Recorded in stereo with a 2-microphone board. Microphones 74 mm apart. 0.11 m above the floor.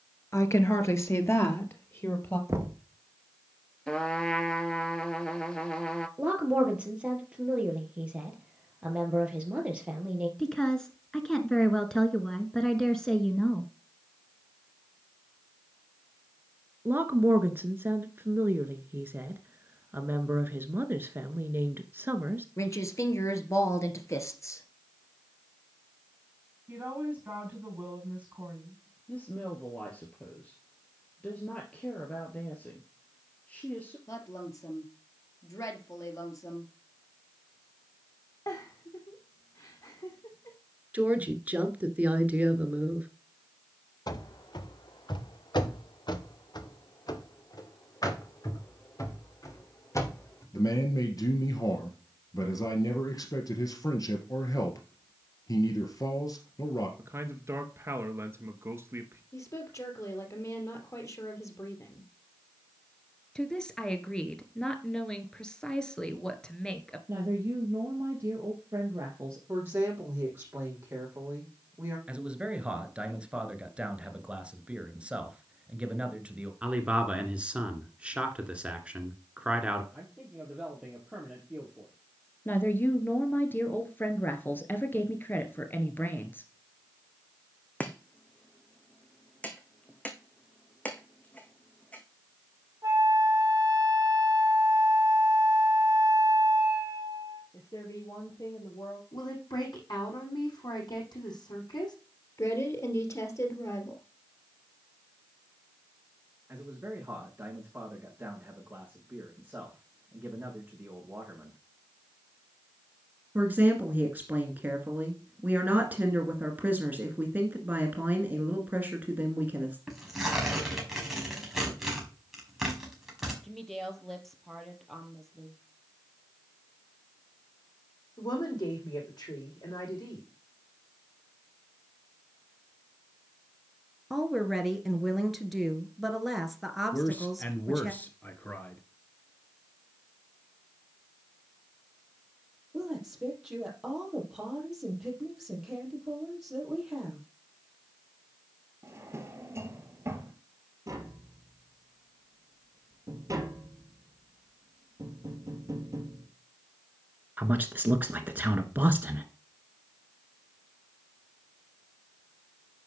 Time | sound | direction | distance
0.3 | a woman speaking | 40° left (ahead or behind) | 1.5 m
2.5 | knocking | 40° right (ahead or behind) | 1.5 m
3.9 | a trumpet | 10° left (ahead or behind) | 0.9 m
6.2 | a woman speaking | 15° right (ahead or behind) | 3 m
10.4 | a woman speaking | 10° left (ahead or behind) | 1.1 m
16.9 | a woman speaking | 30° right (ahead or behind) | 1.2 m
22.6 | a woman speaking | 40° left (ahead or behind) | 2 m
26.7 | a woman speaking | 25° right (ahead or behind) | 6.5 m
29.1 | a woman speaking | 15° left (ahead or behind) | 2.5 m
34.1 | a woman speaking | 45° left (ahead or behind) | 2.5 m
38.5 | a giggle | 60° left (ahead or behind) | 3 m
40.9 | a woman speaking | 20° right (ahead or behind) | 1.3 m
44.1 | running footsteps | 60° left (ahead or behind) | 1.3 m
50.5 | a man speaking | 55° left (ahead or behind) | 2 m
57.0 | a man speaking | 35° right (ahead or behind) | 1.6 m
59.3 | a woman speaking | 45° left (ahead or behind) | 2.5 m
63.4 | a woman speaking | 10° left (ahead or behind) | 1.5 m
67.1 | a woman speaking | 35° right (ahead or behind) | 3 m
69.5 | a woman speaking | 30° right (ahead or behind) | 5.5 m
72.1 | a man speaking | 15° right (ahead or behind) | 1.7 m
76.6 | a man speaking | 15° right (ahead or behind) | 1.7 m
79.9 | a man speaking | 10° right (ahead or behind) | 3 m
82.5 | a woman speaking | 25° left (ahead or behind) | 1.7 m
87.8 | chopping | 20° left (ahead or behind) | 1.6 m
92.8 | a flute | 45° right (ahead or behind) | 3.5 m
97.5 | a woman speaking | 50° left (ahead or behind) | 2.5 m
99.1 | a woman speaking | 70° left (ahead or behind) | 6 m
102.4 | a woman speaking | 45° left (ahead or behind) | 3 m
106.5 | a man speaking | 25° right (ahead or behind) | 5.5 m
113.3 | a woman speaking | 25° right (ahead or behind) | 1.7 m
119.9 | tearing paper | 10° right (ahead or behind) | 5 m
123.4 | a woman speaking | centre (ahead or behind) | 3 m
128.2 | a woman speaking | 70° left (ahead or behind) | 5 m
134.1 | a woman speaking | centre (ahead or behind) | 1.8 m
136.9 | a man speaking | 25° left (ahead or behind) | 1.4 m
142.7 | a woman speaking | 10° right (ahead or behind) | 4 m
148.8 | a drawer | 35° right (ahead or behind) | 1.3 m
150.9 | tapping | 50° right (ahead or behind) | 2 m
157.4 | a man speaking | 25° right (ahead or behind) | 1.1 m